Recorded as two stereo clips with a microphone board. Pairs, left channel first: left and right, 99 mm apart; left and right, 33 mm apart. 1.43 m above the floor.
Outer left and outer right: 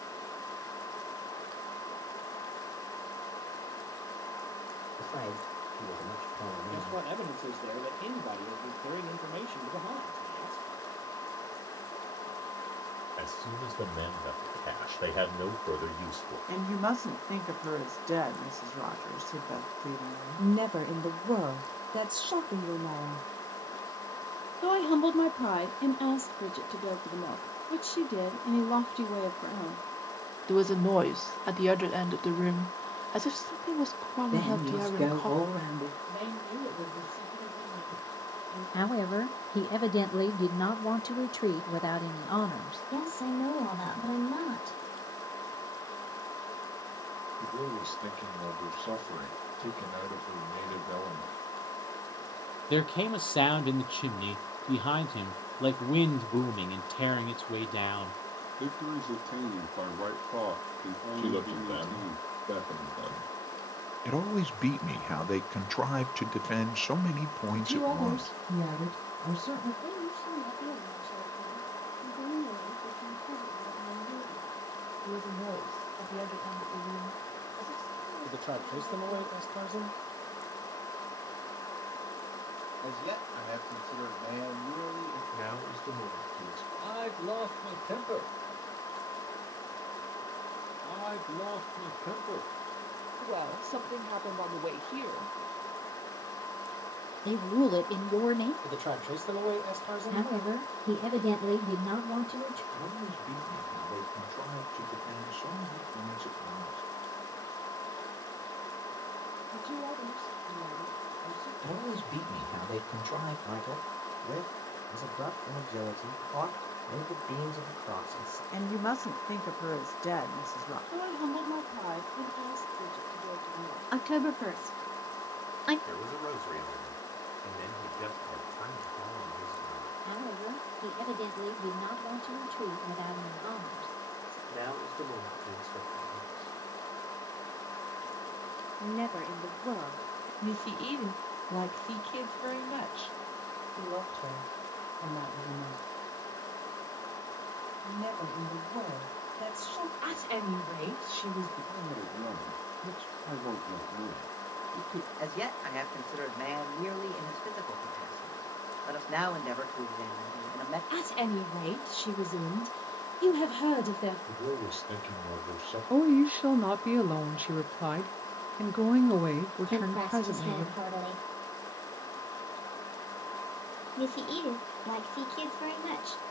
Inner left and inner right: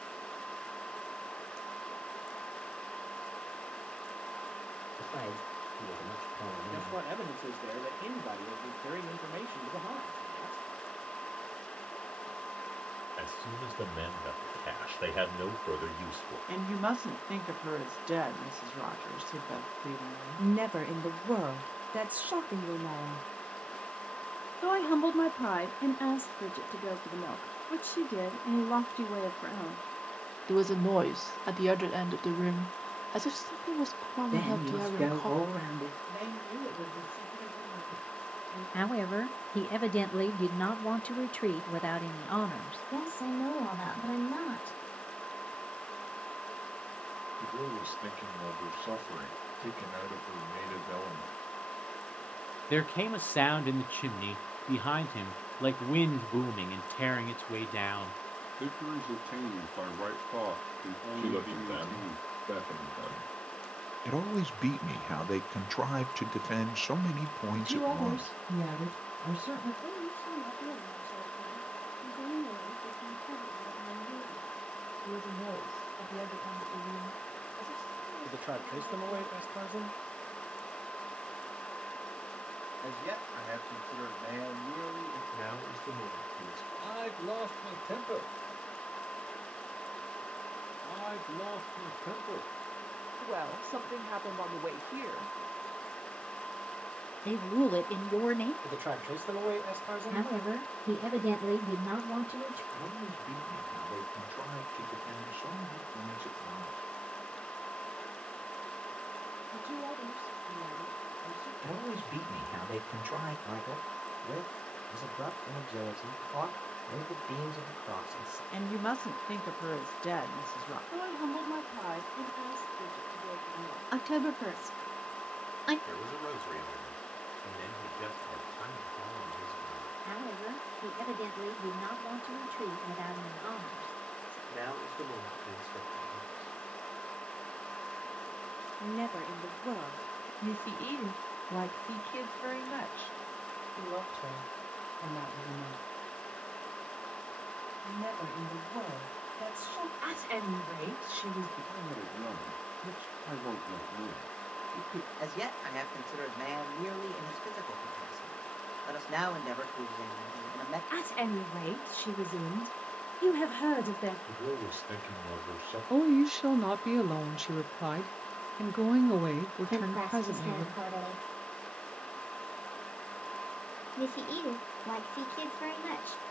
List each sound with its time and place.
5.0 s a man speaking: 30° left (ahead or behind), 1.8 m
6.7 s a man speaking: 75° right (ahead or behind), 1.2 m
13.2 s a man speaking: 45° right (ahead or behind), 1.3 m
16.5 s a woman speaking: 30° right (ahead or behind), 0.9 m
20.4 s a woman speaking: 50° right (ahead or behind), 0.6 m
24.6 s a woman speaking: 75° left (ahead or behind), 0.9 m
30.5 s a woman speaking: 5° left (ahead or behind), 0.6 m
34.3 s a man speaking: 45° right (ahead or behind), 1.3 m
36.1 s a woman speaking: 65° right (ahead or behind), 2.5 m
38.7 s a woman speaking: 40° left (ahead or behind), 0.6 m
42.9 s a woman speaking: 65° left (ahead or behind), 1.9 m
47.4 s a man speaking: 50° right (ahead or behind), 2 m
52.7 s a man speaking: 55° left (ahead or behind), 0.7 m
58.6 s a man speaking: 45° right (ahead or behind), 1.0 m
61.2 s a man speaking: 75° right (ahead or behind), 2 m
64.0 s a man speaking: 5° left (ahead or behind), 0.5 m
67.5 s a woman speaking: 35° right (ahead or behind), 2 m
69.8 s a woman speaking: 80° left, 1.5 m
75.0 s a woman speaking: 5° left (ahead or behind), 1.1 m
78.2 s a man speaking: 50° right (ahead or behind), 0.5 m
82.8 s a man speaking: 85° right, 2.5 m
85.3 s a man speaking: 10° left (ahead or behind), 1.8 m
86.8 s a man speaking: 15° right (ahead or behind), 1.3 m
90.8 s a man speaking: 20° left (ahead or behind), 1.0 m
93.2 s a woman speaking: 80° right, 0.6 m
97.2 s a man speaking: 50° left (ahead or behind), 0.5 m
98.6 s a man speaking: 70° right (ahead or behind), 1.7 m
100.1 s a woman speaking: 65° right (ahead or behind), 1.3 m
102.7 s a man speaking: 80° right, 2.0 m
109.5 s a woman speaking: 50° right (ahead or behind), 1.4 m
111.6 s a man speaking: 60° right (ahead or behind), 2.5 m
113.5 s a man speaking: 25° right (ahead or behind), 1.7 m
118.5 s a woman speaking: 30° left (ahead or behind), 0.6 m
120.9 s a woman speaking: 75° right (ahead or behind), 2.5 m
123.9 s a woman speaking: 10° right (ahead or behind), 1.0 m
125.9 s a man speaking: 30° left (ahead or behind), 1.9 m
130.1 s a woman speaking: 55° right (ahead or behind), 1.2 m
134.5 s a man speaking: 40° right (ahead or behind), 1.4 m
138.8 s a woman speaking: 10° right (ahead or behind), 0.7 m
140.4 s a woman speaking: 70° left (ahead or behind), 1.4 m
143.8 s a woman speaking: 50° right (ahead or behind), 2.5 m
147.8 s a woman speaking: 85° right, 2.5 m
150.0 s a woman speaking: 60° right (ahead or behind), 2.5 m
151.6 s a man speaking: 60° right (ahead or behind), 1.0 m
155.2 s a man speaking: 15° right (ahead or behind), 1.2 m
160.9 s a woman speaking: 70° left (ahead or behind), 1.1 m
164.3 s a man speaking: 85° right, 1.6 m
165.9 s a woman speaking: 15° right (ahead or behind), 0.6 m
169.7 s a woman speaking: 70° right (ahead or behind), 2 m
174.0 s a woman speaking: 75° left (ahead or behind), 1.4 m